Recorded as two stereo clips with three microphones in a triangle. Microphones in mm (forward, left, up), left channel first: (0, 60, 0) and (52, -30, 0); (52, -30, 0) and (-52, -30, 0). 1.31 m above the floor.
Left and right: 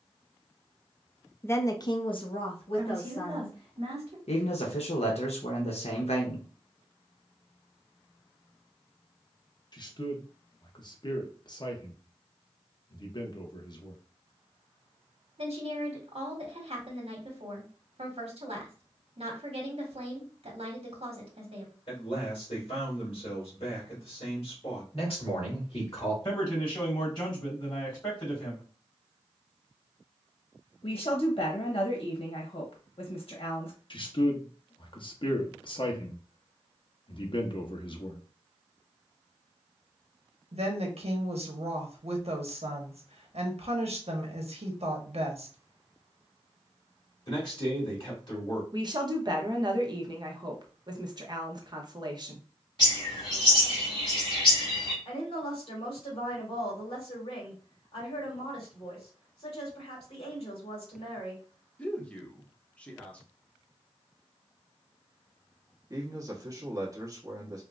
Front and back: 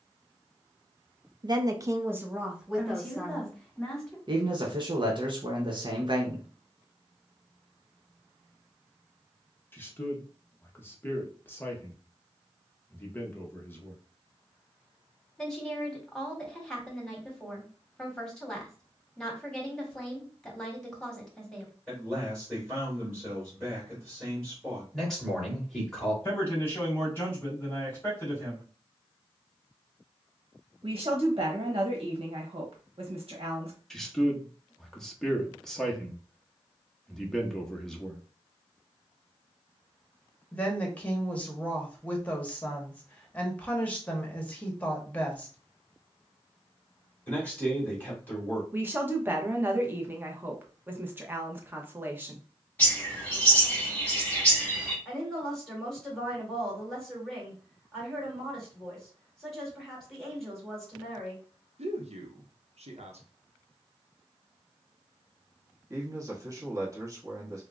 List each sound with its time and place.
1.4 s a woman speaking: straight behind, 0.5 m; by 3.8 s 85° left, 1.4 m
2.8 s a woman speaking: 85° right, 1.6 m
4.3 s a man speaking: 135° left, 0.8 m
9.7 s a man speaking: 70° left, 0.8 m
15.4 s a woman speaking: 85° right, 1.4 m
21.9 s a man speaking: 85° left, 2.5 m
24.9 s a man speaking: 85° left, 2 m
26.2 s a man speaking: 70° left, 2.5 m
30.8 s a woman speaking: 145° left, 1.0 m
33.9 s a man speaking: 85° left, 0.9 m
40.5 s a woman speaking: 75° right, 1.0 m
47.3 s a man speaking: 75° left, 2.5 m
48.7 s a woman speaking: 110° right, 0.8 m
52.8 s a bird: 75° left, 1.8 m
55.0 s a woman speaking: 85° left, 2.5 m
61.8 s a man speaking: 160° right, 0.8 m
65.9 s a man speaking: 120° right, 1.1 m